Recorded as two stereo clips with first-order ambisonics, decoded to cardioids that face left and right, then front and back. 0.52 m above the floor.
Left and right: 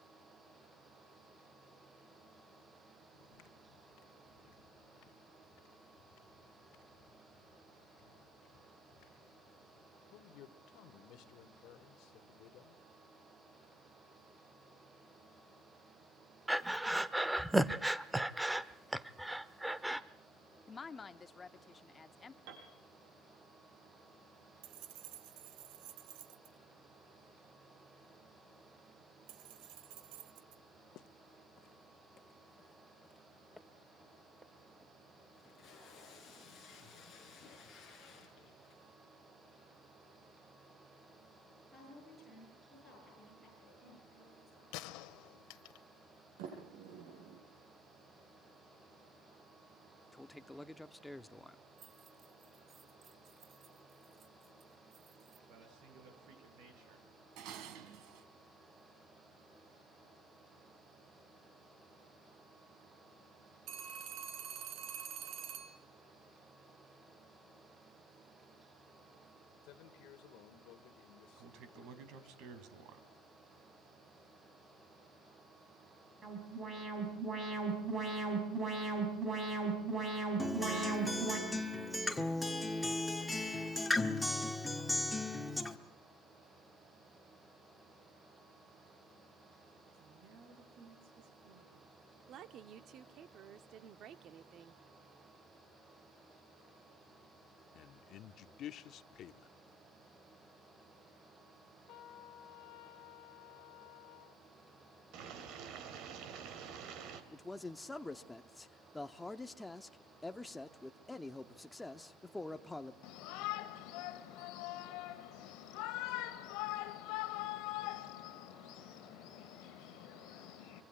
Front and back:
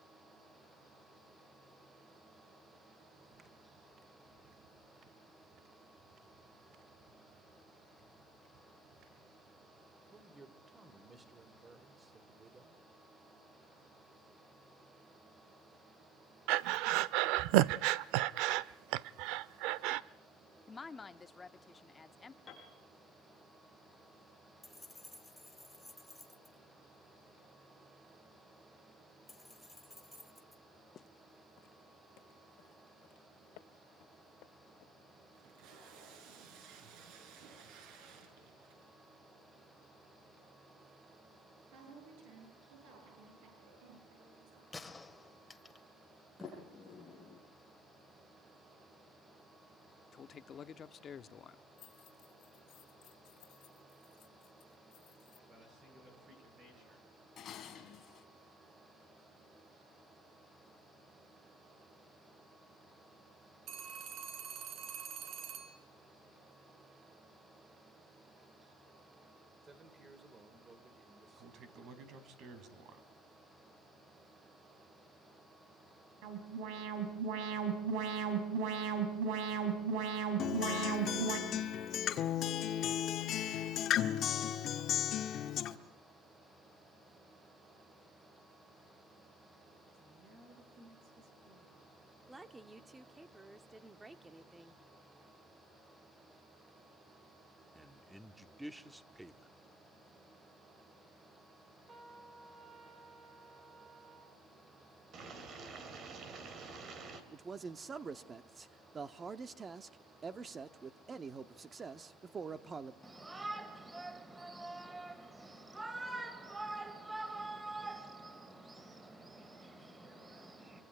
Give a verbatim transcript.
Hold your tongue, Mister Burns, said the widow. In my mind, this repetition adds empathy. We'll take the luggage upstairs a while. About a singular freak of nature. Seven peers alone voted in this. We'll take the luggage upstairs a while. Wow, wow, wow, wow, wow, wow, wow, Lucky you two caperers didn't break anything. An injudicious payment. It was in some respects the hardest task ever set with any hope of success before a parliament.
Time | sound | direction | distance
3.1 | footsteps | 110° left | 2.0 m
10.1 | a man speaking | 105° left | 1.9 m
16.5 | breathing | 175° right | 0.6 m
20.7 | a woman speaking | 45° left | 0.7 m
22.5 | a piano | 75° right | 5.5 m
24.6 | keys jangling | 85° right | 1.5 m
30.9 | footsteps | 55° left | 1.3 m
35.4 | tape being pulled | 160° left | 6 m
41.7 | a woman speaking | 175° right | 9 m
44.7 | a gunshot | 80° left | 1.3 m
46.4 | a sliding door | 95° right | 10 m
50.1 | a man speaking | 10° left | 0.7 m
51.8 | keys jangling | 35° right | 4.5 m
55.5 | a man speaking | 110° right | 8 m
57.4 | dishes clattering | 60° right | 2.5 m
63.7 | a phone ringing | 130° right | 3.5 m
69.6 | a man speaking | 110° left | 2 m
71.4 | a man speaking | 130° right | 3 m
76.2 | an alarm | 160° right | 4.5 m
80.4 | a guitar | 5° left | 1.4 m
89.9 | a woman speaking | 125° right | 9 m
92.3 | a woman speaking | 105° right | 1.0 m
97.7 | a man speaking | 95° left | 0.8 m
101.9 | a trumpet | 115° left | 2.0 m
105.1 | boiling | 125° right | 3 m
107.3 | a man speaking | 160° left | 0.7 m
113.0 | a shout | 100° left | 2.0 m